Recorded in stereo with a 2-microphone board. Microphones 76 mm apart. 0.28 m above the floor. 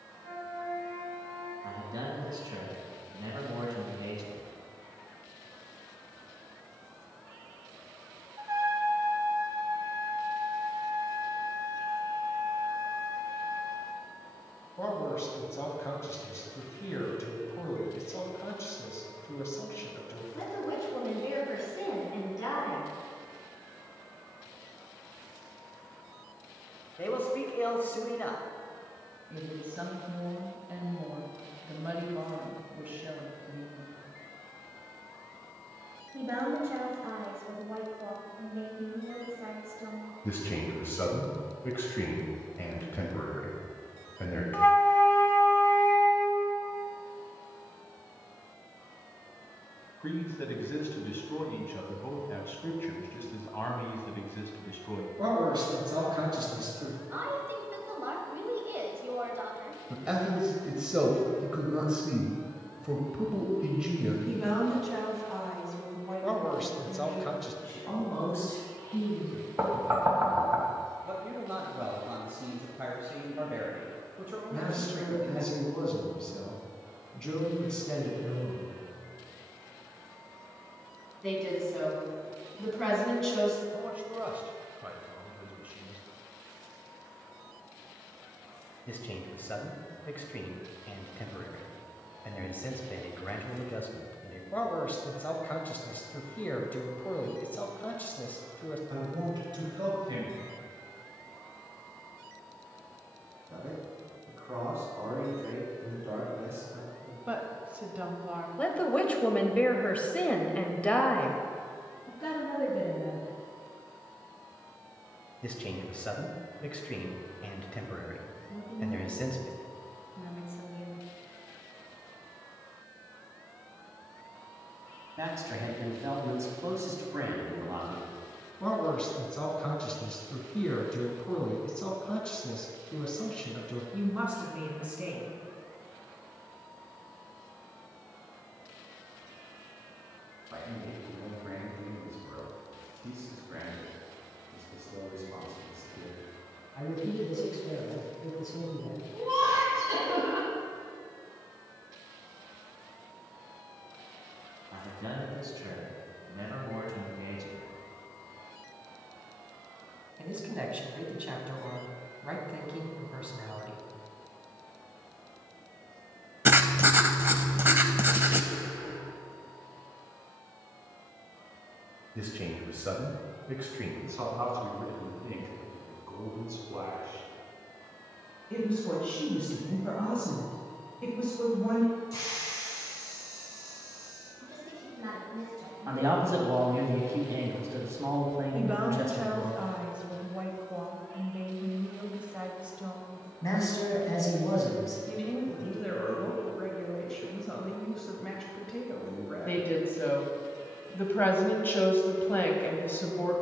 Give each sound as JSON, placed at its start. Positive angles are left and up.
{"t": 0.1, "sound": "a flute", "side_deg": 45, "distance_m": 2.5}
{"t": 1.6, "sound": "a man speaking", "side_deg": -65, "distance_m": 2.5}
{"t": 8.4, "sound": "a trumpet", "side_deg": -45, "distance_m": 1.1}
{"t": 14.8, "sound": "a man speaking", "side_deg": 40, "distance_m": 1.7}
{"t": 20.3, "sound": "a woman speaking", "side_deg": 45, "distance_m": 3.0}
{"t": 27.0, "sound": "a man speaking", "side_deg": 25, "distance_m": 1.1}
{"t": 29.3, "sound": "a woman speaking", "side_deg": -25, "distance_m": 1.3}
{"t": 36.1, "sound": "a woman speaking", "side_deg": -35, "distance_m": 1.2}
{"t": 40.2, "sound": "a man speaking", "side_deg": 30, "distance_m": 1.1}
{"t": 44.5, "sound": "a flute", "side_deg": 25, "distance_m": 1.4}
{"t": 50.0, "sound": "a man speaking", "side_deg": 30, "distance_m": 1.4}
{"t": 55.2, "sound": "a man speaking", "side_deg": -65, "distance_m": 3.0}
{"t": 57.1, "sound": "a woman speaking", "side_deg": -30, "distance_m": 1.4}
{"t": 59.9, "sound": "a man speaking", "side_deg": -10, "distance_m": 1.0}
{"t": 64.2, "sound": "a woman speaking", "side_deg": 0, "distance_m": 2.5}
{"t": 66.2, "sound": "a man speaking", "side_deg": 0, "distance_m": 0.9}
{"t": 67.6, "sound": "a woman speaking", "side_deg": 35, "distance_m": 1.8}
{"t": 69.6, "sound": "knocking", "side_deg": -35, "distance_m": 1.2}
{"t": 71.0, "sound": "a man speaking", "side_deg": -25, "distance_m": 1.1}
{"t": 74.5, "sound": "a man speaking", "side_deg": 10, "distance_m": 2.5}
{"t": 81.2, "sound": "a woman speaking", "side_deg": 5, "distance_m": 3.0}
{"t": 83.7, "sound": "a man speaking", "side_deg": -20, "distance_m": 0.9}
{"t": 88.9, "sound": "a man speaking", "side_deg": 25, "distance_m": 1.1}
{"t": 94.5, "sound": "a man speaking", "side_deg": 20, "distance_m": 1.0}
{"t": 98.9, "sound": "a man speaking", "side_deg": -75, "distance_m": 3.5}
{"t": 103.5, "sound": "a man speaking", "side_deg": -30, "distance_m": 3.0}
{"t": 107.2, "sound": "a woman speaking", "side_deg": -20, "distance_m": 1.1}
{"t": 108.6, "sound": "a woman speaking", "side_deg": 20, "distance_m": 0.9}
{"t": 112.1, "sound": "a woman speaking", "side_deg": 60, "distance_m": 2.5}
{"t": 115.4, "sound": "a man speaking", "side_deg": 15, "distance_m": 1.0}
{"t": 118.5, "sound": "a woman speaking", "side_deg": 30, "distance_m": 1.6}
{"t": 125.2, "sound": "a man speaking", "side_deg": -40, "distance_m": 1.7}
{"t": 128.6, "sound": "a man speaking", "side_deg": 10, "distance_m": 2.5}
{"t": 133.9, "sound": "a woman speaking", "side_deg": -20, "distance_m": 2.5}
{"t": 140.5, "sound": "a man speaking", "side_deg": -35, "distance_m": 2.5}
{"t": 146.8, "sound": "a man speaking", "side_deg": 55, "distance_m": 3.0}
{"t": 149.1, "sound": "laughter", "side_deg": -35, "distance_m": 2.5}
{"t": 154.7, "sound": "a man speaking", "side_deg": -55, "distance_m": 1.9}
{"t": 160.2, "sound": "a man speaking", "side_deg": -15, "distance_m": 1.6}
{"t": 166.4, "sound": "writing", "side_deg": -30, "distance_m": 0.5}
{"t": 172.2, "sound": "a man speaking", "side_deg": -25, "distance_m": 1.0}
{"t": 174.0, "sound": "a man speaking", "side_deg": -40, "distance_m": 2.0}
{"t": 178.5, "sound": "a woman speaking", "side_deg": 15, "distance_m": 1.4}
{"t": 182.1, "sound": "a hiss", "side_deg": 50, "distance_m": 2.5}
{"t": 184.4, "sound": "a woman speaking", "side_deg": -50, "distance_m": 1.5}
{"t": 185.9, "sound": "a man speaking", "side_deg": -40, "distance_m": 1.7}
{"t": 188.5, "sound": "a woman speaking", "side_deg": -15, "distance_m": 1.2}
{"t": 193.4, "sound": "a man speaking", "side_deg": 50, "distance_m": 2.5}
{"t": 195.1, "sound": "a woman speaking", "side_deg": 10, "distance_m": 1.1}
{"t": 199.5, "sound": "a woman speaking", "side_deg": 25, "distance_m": 1.2}